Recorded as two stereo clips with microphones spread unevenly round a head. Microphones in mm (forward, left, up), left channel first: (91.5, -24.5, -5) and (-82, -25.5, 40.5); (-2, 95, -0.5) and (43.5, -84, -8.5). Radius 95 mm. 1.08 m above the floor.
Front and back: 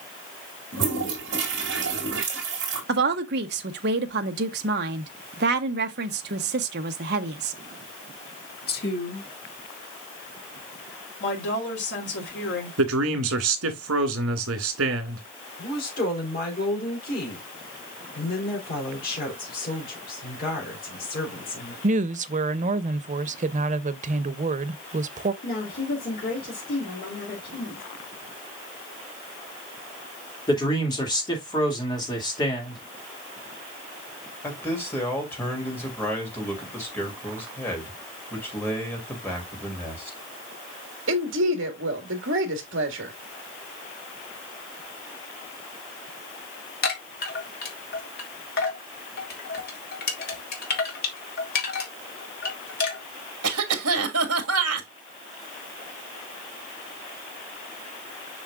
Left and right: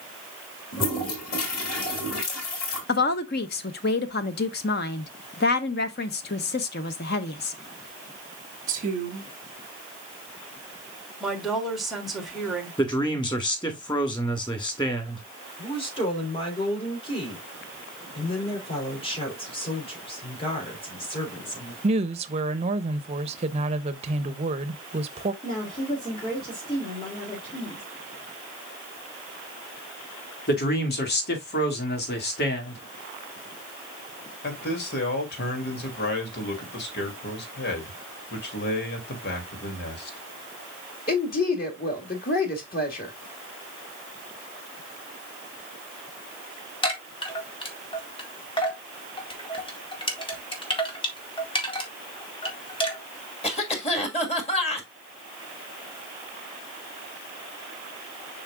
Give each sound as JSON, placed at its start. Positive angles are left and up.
{"t": 0.7, "sound": "a toilet flushing", "azimuth_deg": 150, "distance_m": 3.0}
{"t": 2.9, "sound": "a woman speaking", "azimuth_deg": 140, "distance_m": 0.8}
{"t": 8.7, "sound": "a woman speaking", "azimuth_deg": -30, "distance_m": 2.5}
{"t": 11.2, "sound": "a woman speaking", "azimuth_deg": 15, "distance_m": 3.0}
{"t": 12.8, "sound": "a man speaking", "azimuth_deg": 175, "distance_m": 2.0}
{"t": 15.6, "sound": "a woman speaking", "azimuth_deg": 40, "distance_m": 3.5}
{"t": 21.8, "sound": "a woman speaking", "azimuth_deg": -125, "distance_m": 0.7}
{"t": 25.4, "sound": "a woman speaking", "azimuth_deg": 40, "distance_m": 3.0}
{"t": 30.5, "sound": "a man speaking", "azimuth_deg": 70, "distance_m": 2.5}
{"t": 34.4, "sound": "a man speaking", "azimuth_deg": 75, "distance_m": 2.5}
{"t": 41.1, "sound": "a woman speaking", "azimuth_deg": 150, "distance_m": 1.9}
{"t": 46.8, "sound": "a chime", "azimuth_deg": 40, "distance_m": 2.0}
{"t": 53.4, "sound": "a cough", "azimuth_deg": 165, "distance_m": 1.6}